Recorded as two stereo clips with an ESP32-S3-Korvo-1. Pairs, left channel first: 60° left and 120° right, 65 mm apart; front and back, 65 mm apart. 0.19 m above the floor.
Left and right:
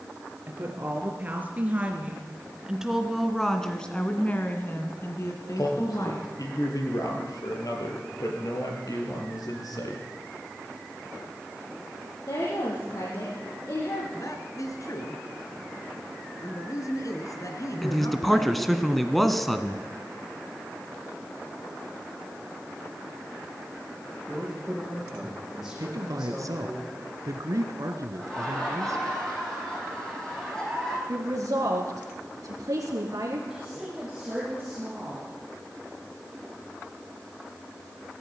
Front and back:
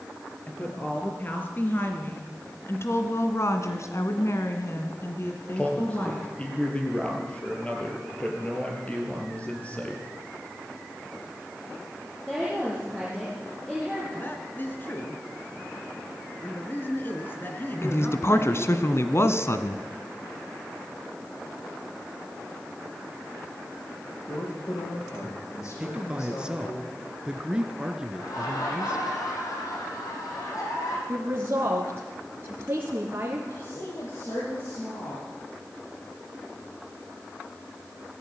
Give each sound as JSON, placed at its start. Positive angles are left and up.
{"t": 0.5, "sound": "a woman speaking", "azimuth_deg": -65, "distance_m": 4.5}
{"t": 5.6, "sound": "a man speaking", "azimuth_deg": 65, "distance_m": 4.5}
{"t": 12.3, "sound": "a woman speaking", "azimuth_deg": 80, "distance_m": 6.0}
{"t": 14.1, "sound": "a man speaking", "azimuth_deg": 50, "distance_m": 3.0}
{"t": 17.8, "sound": "a man speaking", "azimuth_deg": -25, "distance_m": 1.6}
{"t": 24.3, "sound": "a man speaking", "azimuth_deg": -35, "distance_m": 10.0}
{"t": 25.8, "sound": "a man speaking", "azimuth_deg": -105, "distance_m": 2.0}
{"t": 28.1, "sound": "laughter", "azimuth_deg": -20, "distance_m": 7.5}
{"t": 31.1, "sound": "a woman speaking", "azimuth_deg": -130, "distance_m": 3.5}
{"t": 33.5, "sound": "a woman speaking", "azimuth_deg": -40, "distance_m": 7.0}